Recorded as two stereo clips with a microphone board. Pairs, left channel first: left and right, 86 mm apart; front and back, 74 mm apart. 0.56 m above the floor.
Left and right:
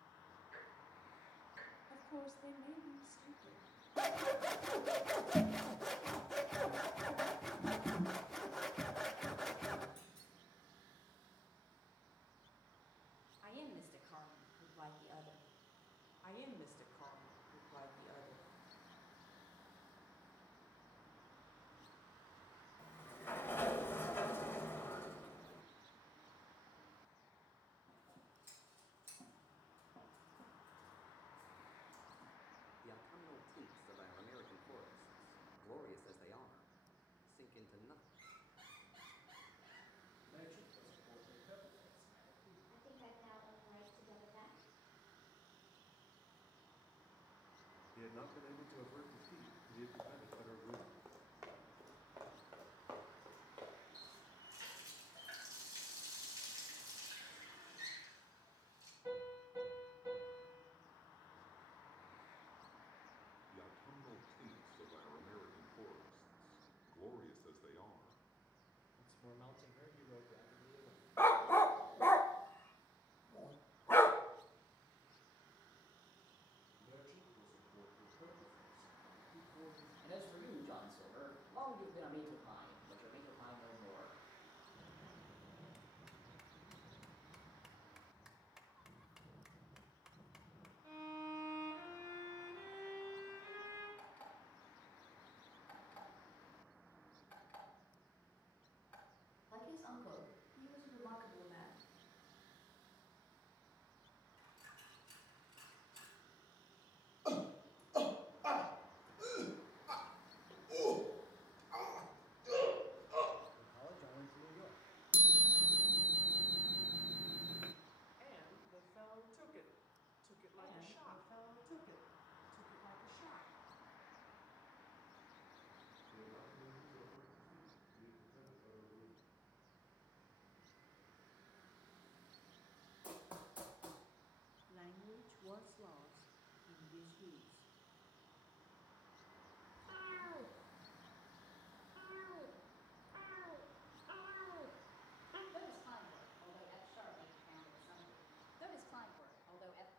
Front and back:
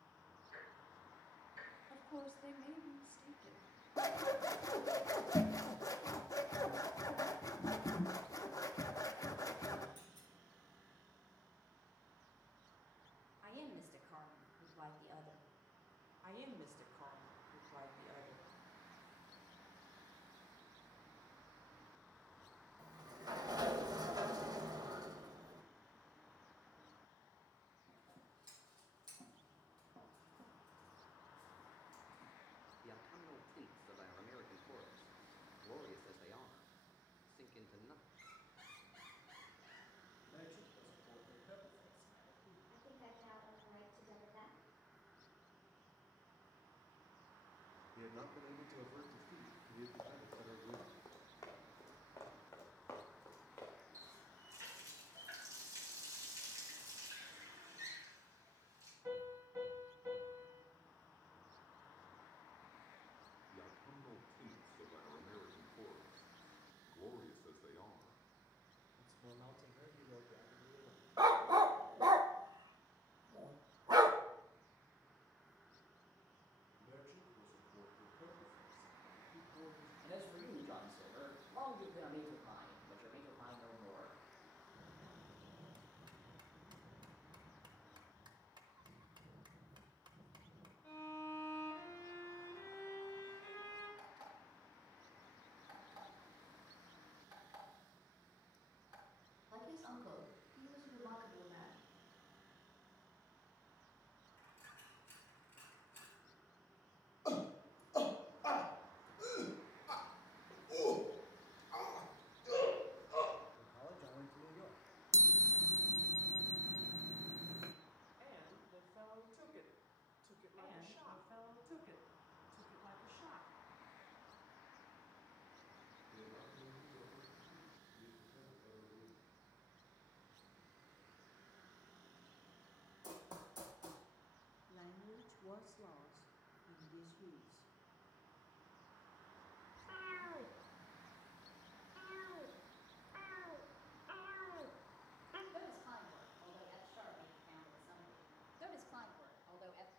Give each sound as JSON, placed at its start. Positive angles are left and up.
{"t": 0.5, "sound": "ticking", "azimuth_deg": -155, "distance_m": 5.0}
{"t": 1.9, "sound": "a woman speaking", "azimuth_deg": 70, "distance_m": 1.0}
{"t": 4.0, "sound": "scissors", "azimuth_deg": 5, "distance_m": 0.6}
{"t": 10.0, "sound": "a clunk", "azimuth_deg": 170, "distance_m": 2.0}
{"t": 13.4, "sound": "a woman speaking", "azimuth_deg": -145, "distance_m": 1.5}
{"t": 16.2, "sound": "a woman speaking", "azimuth_deg": 140, "distance_m": 1.5}
{"t": 22.8, "sound": "a sliding door", "azimuth_deg": 155, "distance_m": 0.6}
{"t": 27.9, "sound": "scissors", "azimuth_deg": -155, "distance_m": 5.0}
{"t": 32.8, "sound": "a man speaking", "azimuth_deg": 60, "distance_m": 0.9}
{"t": 38.1, "sound": "a squeak", "azimuth_deg": -80, "distance_m": 4.0}
{"t": 40.2, "sound": "a man speaking", "azimuth_deg": -65, "distance_m": 2.5}
{"t": 42.7, "sound": "a woman speaking", "azimuth_deg": -165, "distance_m": 6.0}
{"t": 48.0, "sound": "a man speaking", "azimuth_deg": 155, "distance_m": 1.4}
{"t": 49.9, "sound": "running footsteps", "azimuth_deg": -15, "distance_m": 1.7}
{"t": 53.9, "sound": "a running tap", "azimuth_deg": -140, "distance_m": 2.5}
{"t": 59.0, "sound": "a piano", "azimuth_deg": -140, "distance_m": 5.0}
{"t": 63.5, "sound": "a man speaking", "azimuth_deg": 30, "distance_m": 1.1}
{"t": 69.0, "sound": "a man speaking", "azimuth_deg": 165, "distance_m": 1.5}
{"t": 71.2, "sound": "a dog barking", "azimuth_deg": 150, "distance_m": 0.6}
{"t": 76.7, "sound": "a man speaking", "azimuth_deg": -125, "distance_m": 3.5}
{"t": 80.0, "sound": "a man speaking", "azimuth_deg": -140, "distance_m": 5.5}
{"t": 84.7, "sound": "a bell", "azimuth_deg": -175, "distance_m": 0.9}
{"t": 90.8, "sound": "a violin", "azimuth_deg": -50, "distance_m": 2.5}
{"t": 94.0, "sound": "an alarm clock", "azimuth_deg": 160, "distance_m": 3.0}
{"t": 99.5, "sound": "a woman speaking", "azimuth_deg": 155, "distance_m": 3.5}
{"t": 104.4, "sound": "a dropped coin", "azimuth_deg": -60, "distance_m": 4.5}
{"t": 107.2, "sound": "a shout", "azimuth_deg": -40, "distance_m": 2.5}
{"t": 113.6, "sound": "a man speaking", "azimuth_deg": 40, "distance_m": 0.9}
{"t": 115.1, "sound": "a chime", "azimuth_deg": -150, "distance_m": 0.5}
{"t": 118.2, "sound": "a woman speaking", "azimuth_deg": 175, "distance_m": 2.0}
{"t": 120.6, "sound": "a woman speaking", "azimuth_deg": 135, "distance_m": 3.0}
{"t": 126.1, "sound": "a man speaking", "azimuth_deg": -135, "distance_m": 5.5}
{"t": 133.0, "sound": "running footsteps", "azimuth_deg": -165, "distance_m": 1.7}
{"t": 134.7, "sound": "a woman speaking", "azimuth_deg": -30, "distance_m": 1.1}
{"t": 139.8, "sound": "a cat meowing", "azimuth_deg": -120, "distance_m": 0.8}
{"t": 145.5, "sound": "a woman speaking", "azimuth_deg": 155, "distance_m": 2.5}
{"t": 148.6, "sound": "a woman speaking", "azimuth_deg": 145, "distance_m": 1.4}